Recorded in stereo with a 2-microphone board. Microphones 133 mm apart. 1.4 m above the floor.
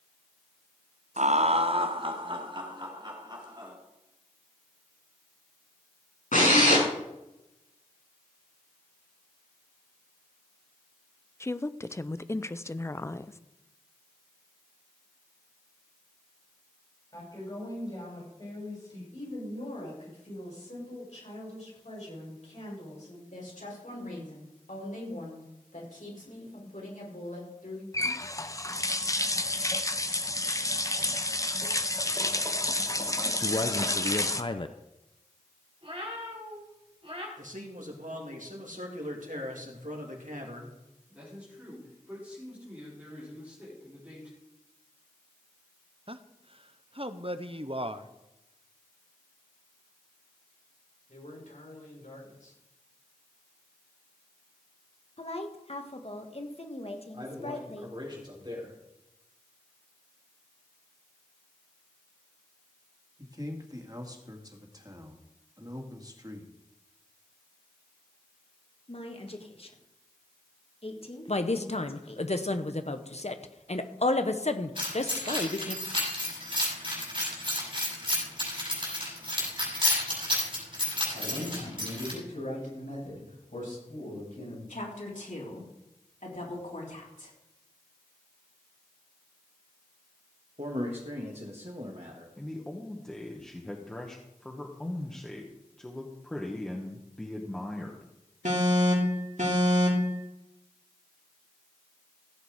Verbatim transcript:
She looked at him with interest in her eyes. After going down a fairly steep, even Nora could feel a simple childish pleasure in candles. And there's just one reason, only one, that keeps me from putting a bullet through. He wasn't the real pilot. The scene was upon the semicircular terrace in front of the cavern. That is true, but it seems to me that there is a mistake in the date. Huh? How muddy you are. They were entirely in darkness. Polite, affable, insinuating, I sprightly. Preparations up there. He came to the outskirts of a town, an open street. My education. eighteen By this time, the sun was about to set, and all of a sudden, the sky became... I went to the picture-writing method or school of Kim. Chapter two, a double quartet. Former experience in a similar matter. In the old days, she had dressed for her own sake, to look pretty and be admired.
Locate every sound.
1.2 s laughter: 65° right (ahead or behind), 0.6 m; by 3.7 s 35° right (ahead or behind), 3.5 m
6.3 s a drill: 75° left (ahead or behind), 8.5 m
11.4 s a woman speaking: 20° left (ahead or behind), 0.5 m
17.1 s a woman speaking: 35° left (ahead or behind), 6.5 m
19.1 s a woman speaking: 55° left (ahead or behind), 6.5 m
23.3 s a woman speaking: 90° left, 5 m
27.9 s a running tap: 25° left (ahead or behind), 0.6 m
33.4 s a man speaking: 40° left (ahead or behind), 0.5 m
35.8 s a cat meowing: 45° right (ahead or behind), 3 m
37.4 s a man speaking: 80° right, 2.5 m
41.1 s a man speaking: 10° right (ahead or behind), 4.5 m
46.1 s a man speaking: 45° right (ahead or behind), 0.7 m
51.1 s a man speaking: 70° left (ahead or behind), 4 m
55.2 s a woman speaking: 50° left (ahead or behind), 1.4 m
57.1 s a man speaking: 35° right (ahead or behind), 4.5 m
63.2 s a man speaking: 30° right (ahead or behind), 2 m
68.9 s a woman speaking: 45° left (ahead or behind), 1.7 m
71.3 s a woman speaking: 55° left (ahead or behind), 1.0 m
74.8 s keys jangling: 40° right (ahead or behind), 6 m
81.1 s a man speaking: 85° left, 8.5 m
84.7 s a woman speaking: 70° left (ahead or behind), 3.5 m
90.6 s a man speaking: 55° right (ahead or behind), 1.6 m
92.4 s a man speaking: 5° left (ahead or behind), 1.3 m
98.5 s an alarm: 65° right (ahead or behind), 3 m